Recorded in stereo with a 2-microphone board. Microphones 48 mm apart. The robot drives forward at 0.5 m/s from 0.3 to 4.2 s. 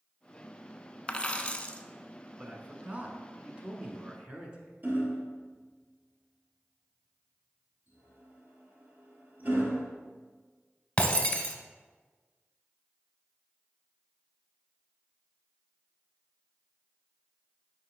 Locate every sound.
1.1 s a dropped coin: 20° left (ahead or behind), 0.5 m; by 1.8 s 25° left (ahead or behind), 0.5 m
2.4 s a man speaking: 30° right (ahead or behind), 1.1 m; by 4.7 s 25° right (ahead or behind), 1.4 m
4.8 s hammering: 40° right (ahead or behind), 1.5 m
11.0 s breaking glass: 20° left (ahead or behind), 0.8 m